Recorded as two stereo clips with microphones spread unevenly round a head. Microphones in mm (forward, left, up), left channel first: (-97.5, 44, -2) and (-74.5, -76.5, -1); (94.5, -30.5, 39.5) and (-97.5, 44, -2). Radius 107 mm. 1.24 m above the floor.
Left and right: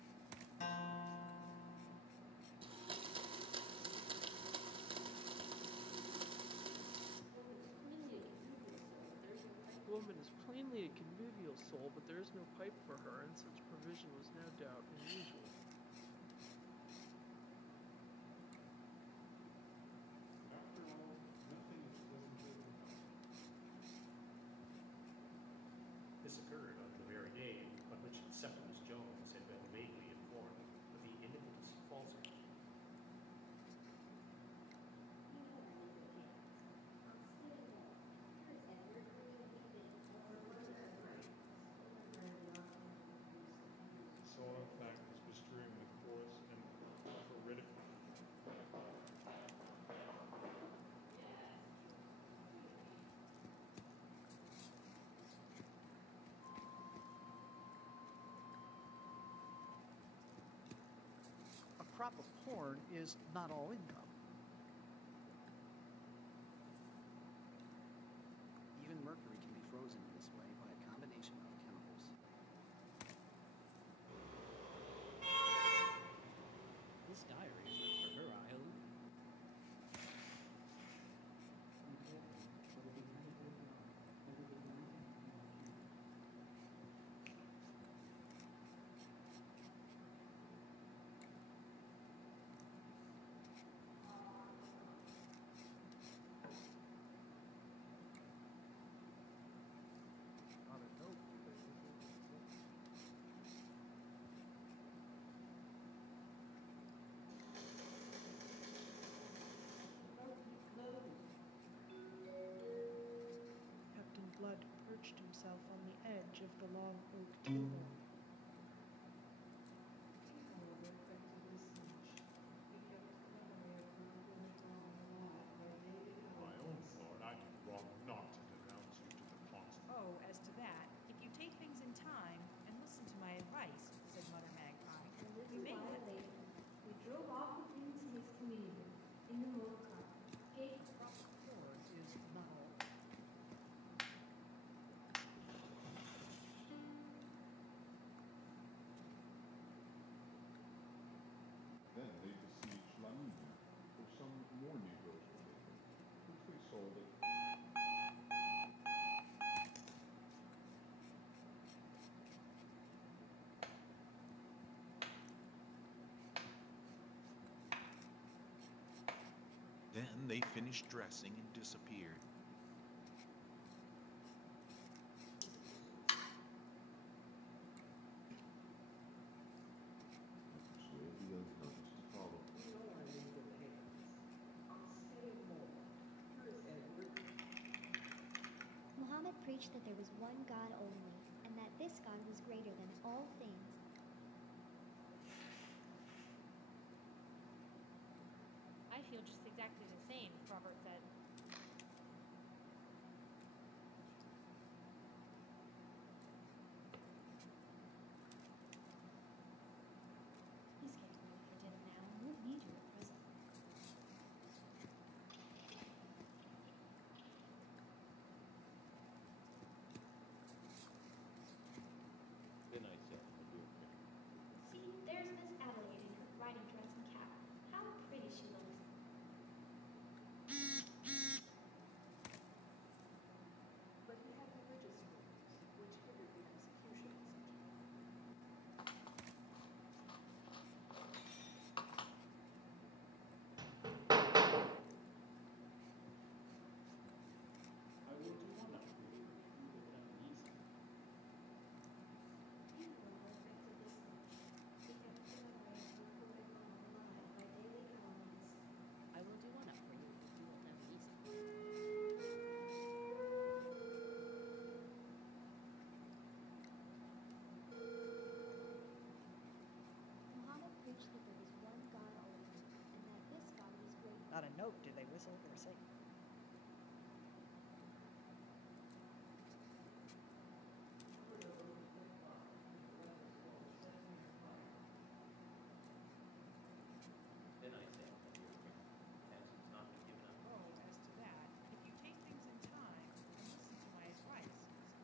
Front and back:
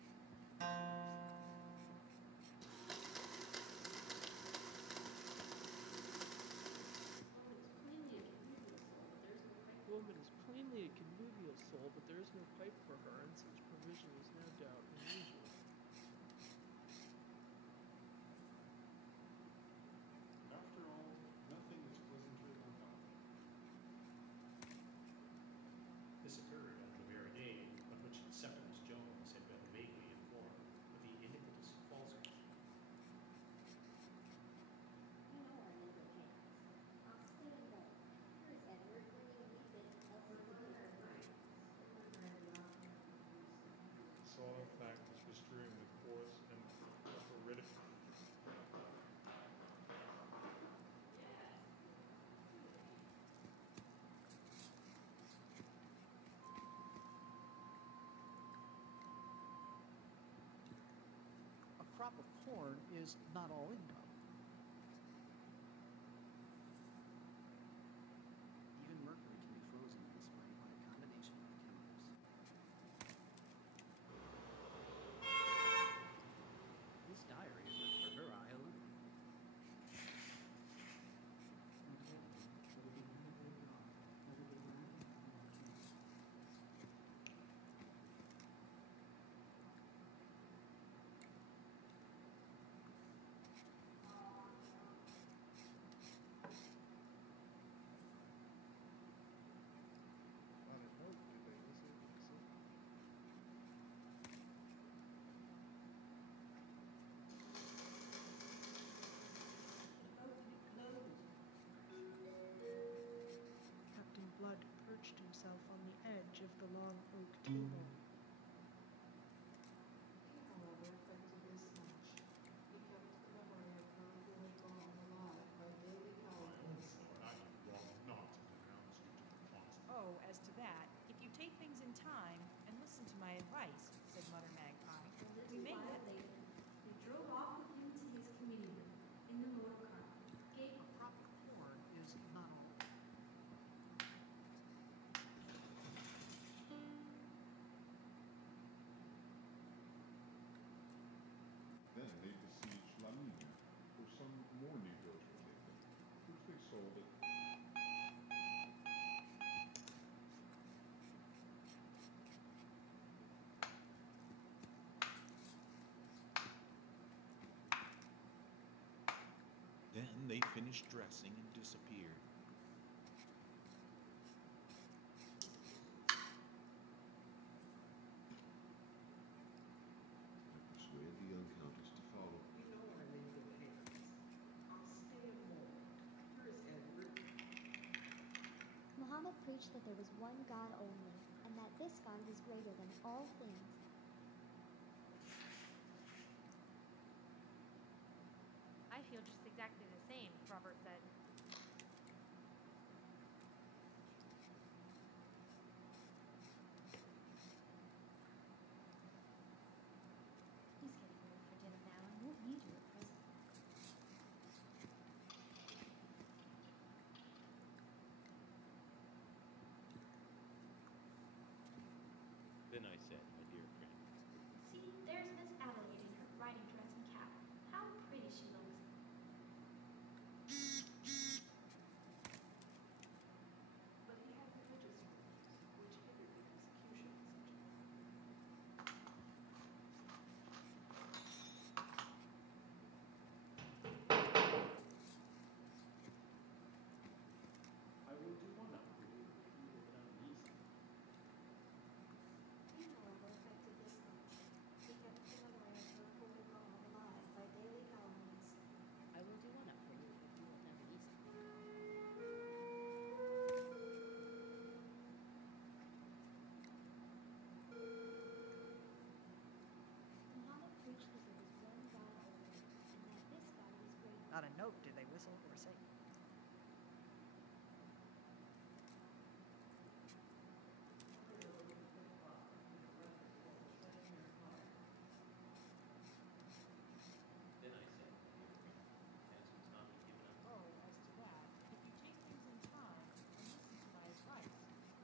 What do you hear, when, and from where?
0.6 s a guitar: 100° left, 2.5 m
2.6 s a blender: 100° right, 1.0 m
7.3 s a woman speaking: 55° right, 3 m
9.9 s a woman speaking: 165° right, 0.5 m
15.0 s a clink: 65° left, 4.5 m
20.4 s a man speaking: 45° left, 3 m
26.2 s a man speaking: 150° right, 4 m
32.2 s a finger snap: 95° left, 1.7 m
35.3 s a woman speaking: 55° left, 3 m
40.3 s a woman speaking: 135° right, 8 m
44.2 s a man speaking: 110° left, 1.1 m
46.6 s running footsteps: 35° right, 3.5 m; by 51.0 s 10° left, 3.5 m
51.1 s a woman speaking: 70° right, 4 m
56.4 s a flute: 135° left, 6.5 m
61.8 s a man speaking: 160° right, 0.5 m
68.8 s a man speaking: 165° right, 0.9 m
74.1 s a car horn: 90° right, 6.5 m
77.1 s a man speaking: 105° right, 0.8 m
79.8 s crumpling: 30° left, 4 m
81.8 s a man speaking: 50° right, 2 m
87.3 s a finger snap: 50° left, 0.7 m
94.0 s a sliding door: 125° right, 9 m
96.4 s knocking: 70° left, 1.8 m
100.6 s a man speaking: 25° left, 0.5 m
107.3 s a blender: 20° right, 2.5 m
110.0 s a man speaking: 35° left, 2.5 m
111.9 s a doorbell: 100° right, 6.5 m
114.0 s a woman speaking: 60° right, 0.5 m
117.5 s a piano: 165° right, 0.6 m
120.2 s a woman speaking: 50° left, 4.5 m
126.3 s a man speaking: straight behind, 2 m
129.9 s a woman speaking: 105° left, 1.1 m
135.2 s a woman speaking: 10° left, 5.5 m
140.8 s a man speaking: 45° right, 1.1 m
142.8 s a clap: 170° right, 1.3 m
145.4 s crumpling: 20° left, 5.5 m
146.7 s a piano: 90° left, 1.4 m
151.9 s a man speaking: 30° left, 1.0 m
157.2 s an alarm clock: 140° right, 0.6 m
159.8 s a finger snap: 40° left, 1.3 m
163.6 s a clap: 20° right, 0.6 m
169.9 s a man speaking: 170° right, 0.8 m
175.4 s a pop: 130° left, 1.5 m
178.3 s a splash: 55° right, 1.2 m
180.5 s a man speaking: 20° left, 1.1 m
182.5 s a woman speaking: 20° left, 4.5 m
187.2 s typing on a keyboard: 145° right, 2 m
189.0 s a woman speaking: 95° right, 0.9 m
195.2 s crumpling: 10° left, 5 m
198.9 s a woman speaking: 110° right, 0.8 m
201.5 s a camera shutter: 10° right, 1.1 m
206.9 s a drawer: 45° right, 0.7 m
210.8 s a woman speaking: 105° right, 1.9 m
215.3 s crushing: straight ahead, 8 m
222.7 s a man speaking: 40° left, 0.6 m
224.5 s a woman speaking: 120° left, 4.5 m
230.5 s a phone buzzing: 150° right, 0.8 m
234.0 s a woman speaking: 165° left, 4 m
238.8 s scissors: 150° left, 1.1 m
241.1 s cutlery clinking: 50° left, 1.9 m
243.6 s hammering: 135° right, 0.7 m
248.1 s a woman speaking: 110° right, 2.5 m
252.7 s a woman speaking: 55° left, 4 m
259.1 s a woman speaking: 80° right, 0.6 m
261.2 s a flute: 170° right, 10 m
263.7 s a phone ringing: 125° right, 6 m
270.3 s a woman speaking: 135° right, 1.7 m
274.3 s a man speaking: 135° left, 0.5 m
281.1 s a man speaking: 110° right, 7.5 m
287.6 s a man speaking: 150° right, 5.5 m
290.4 s a woman speaking: 90° right, 1.2 m